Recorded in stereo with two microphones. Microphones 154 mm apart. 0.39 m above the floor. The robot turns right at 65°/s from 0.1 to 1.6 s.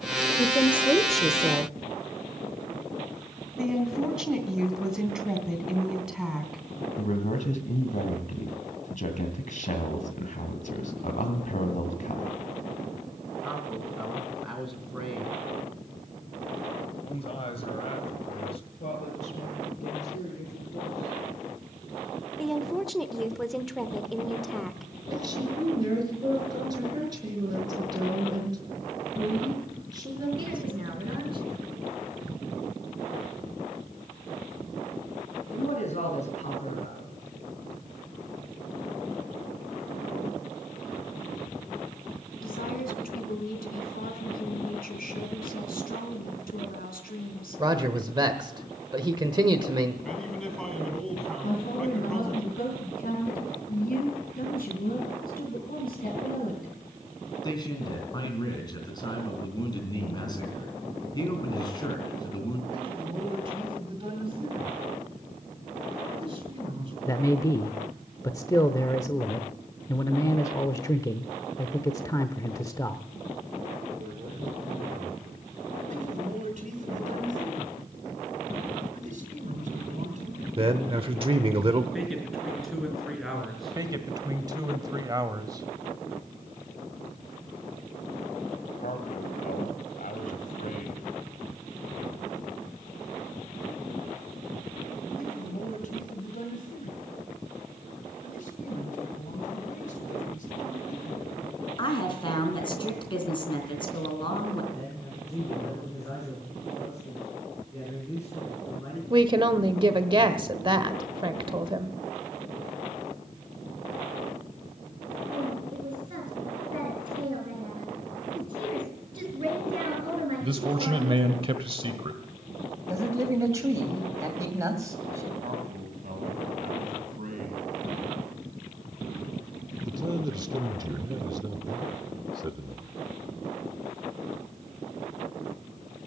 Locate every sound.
0.4 s a woman speaking: 20° left (ahead or behind), 0.8 m; by 1.7 s 10° right (ahead or behind), 0.8 m
3.5 s a woman speaking: 5° right (ahead or behind), 3 m
7.0 s a man speaking: 55° left (ahead or behind), 2 m
13.4 s a man speaking: centre (ahead or behind), 3 m
17.0 s a man speaking: 40° left (ahead or behind), 2.5 m
18.8 s a woman speaking: 60° left (ahead or behind), 5.5 m
22.4 s a woman speaking: centre (ahead or behind), 0.8 m
25.1 s a woman speaking: 25° right (ahead or behind), 5.5 m
30.4 s a woman speaking: 30° right (ahead or behind), 5 m
35.5 s a man speaking: 45° left (ahead or behind), 5 m
42.4 s a woman speaking: 75° left (ahead or behind), 3 m
47.6 s a man speaking: 30° right (ahead or behind), 1.1 m
50.0 s a man speaking: 5° left (ahead or behind), 2.5 m
51.4 s a woman speaking: 70° left (ahead or behind), 4.5 m
57.4 s a man speaking: 25° left (ahead or behind), 3.5 m
62.7 s a man speaking: 30° right (ahead or behind), 2.5 m
67.1 s a man speaking: 20° left (ahead or behind), 0.8 m
73.9 s a man speaking: 35° right (ahead or behind), 7.5 m
75.9 s a man speaking: 50° right (ahead or behind), 2.5 m
80.6 s a man speaking: 35° right (ahead or behind), 0.9 m
81.9 s a man speaking: centre (ahead or behind), 5 m
83.8 s a man speaking: 25° right (ahead or behind), 1.4 m
88.8 s a man speaking: 60° left (ahead or behind), 2 m
95.2 s a man speaking: 60° left (ahead or behind), 2.5 m
101.8 s a woman speaking: 30° left (ahead or behind), 3.5 m
104.7 s a man speaking: 20° left (ahead or behind), 5 m
109.1 s a woman speaking: 30° right (ahead or behind), 1.1 m
115.3 s a woman speaking: 30° right (ahead or behind), 6.5 m
120.4 s a man speaking: 35° right (ahead or behind), 1.5 m
122.9 s a man speaking: 20° right (ahead or behind), 3 m
125.4 s a man speaking: 60° right (ahead or behind), 2.5 m
129.8 s a man speaking: 25° right (ahead or behind), 0.8 m